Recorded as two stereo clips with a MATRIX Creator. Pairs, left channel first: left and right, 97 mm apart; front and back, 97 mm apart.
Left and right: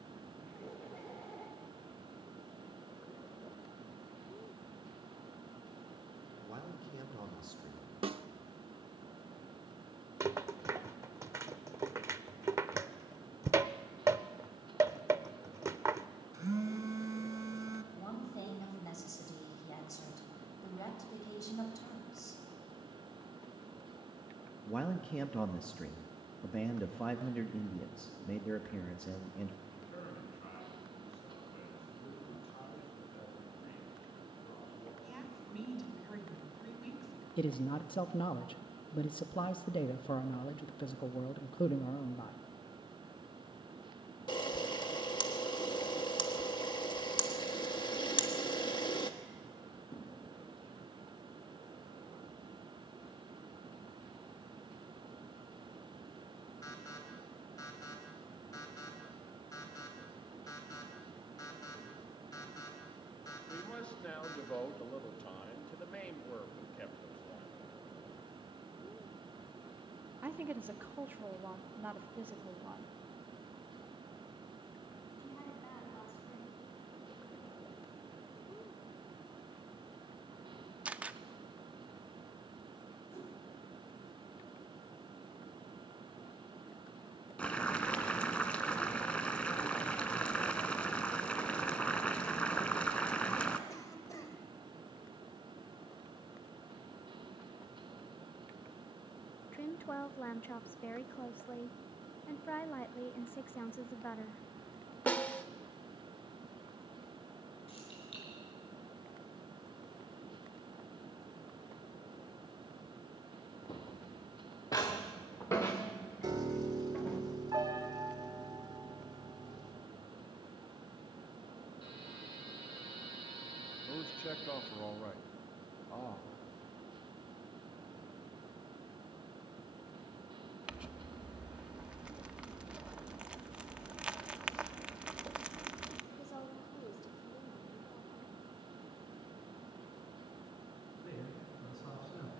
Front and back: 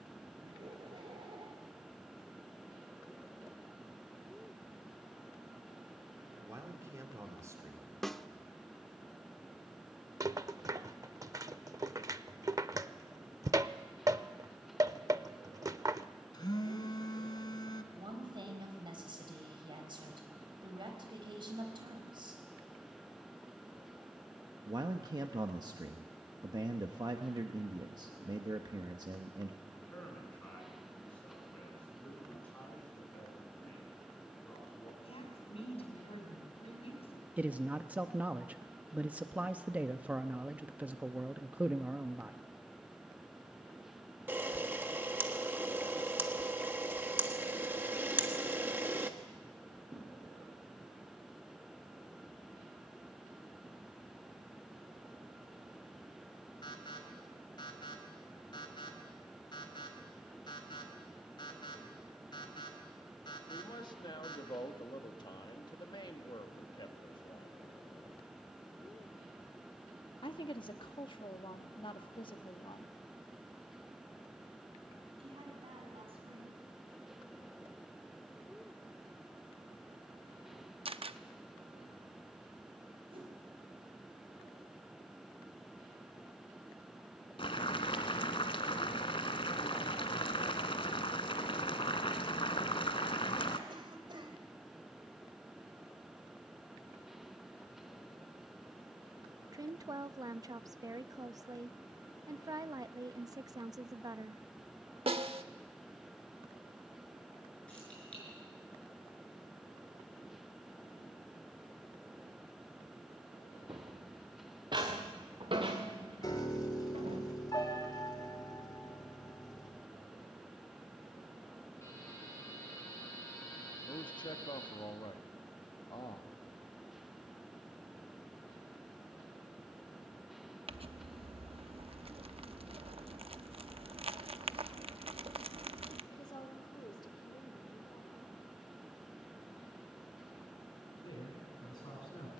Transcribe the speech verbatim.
While camped on the street, one thing of necessity, he answered, the rectification of tongues. While encamped on the stream, a band of five hundred Indians made their appearance and, and it is not itself knowledge, but it supplies the data for our knowledge of the physical world, including our own body. Now devote a little time to the main work of Kepler's life. I think it is a cultural one, not a physical one. He had a bad last week. Trim twelve lamb chops very closely and fry lightly in six ounces of butter. Those checked off are all right. Oh. There, let's stop now.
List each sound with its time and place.
0.4 s laughter: 165° left, 3 m
6.4 s a man speaking: 125° right, 2.5 m
8.0 s a snare drum: 85° right, 0.6 m
10.2 s a rattle: 140° right, 0.6 m
16.3 s a phone buzzing: 35° right, 1.4 m
17.9 s a woman speaking: 145° left, 4.5 m
24.7 s a man speaking: 165° left, 1.0 m
29.6 s a man speaking: 75° left, 8 m
35.0 s a woman speaking: straight ahead, 5 m
37.4 s a man speaking: 105° left, 0.7 m
44.3 s a camera shutter: 115° left, 1.3 m
49.9 s a thud: 115° left, 5 m
56.6 s an alarm: 40° left, 4 m
63.5 s a man speaking: 15° left, 1.6 m
70.2 s a woman speaking: 20° right, 1.2 m
75.2 s a woman speaking: 155° left, 6.5 m
80.8 s a camera shutter: 165° right, 0.6 m
83.1 s a whoosh: 155° left, 5 m
87.4 s boiling: 15° left, 1.5 m
93.7 s a cough: 145° left, 3 m
99.5 s a woman speaking: 150° left, 0.5 m
105.1 s a snare drum: 165° left, 1.0 m
107.7 s keys jangling: 80° left, 8 m
113.7 s footsteps: 130° left, 3.5 m; by 117.2 s 170° left, 3.5 m
116.2 s a piano: 45° right, 3 m
121.8 s a buzzer: 60° left, 7 m
123.9 s a man speaking: 25° left, 1.1 m
130.7 s crumpling: 165° right, 0.6 m
136.1 s a woman speaking: 40° left, 2.5 m
141.0 s a man speaking: 40° left, 9.5 m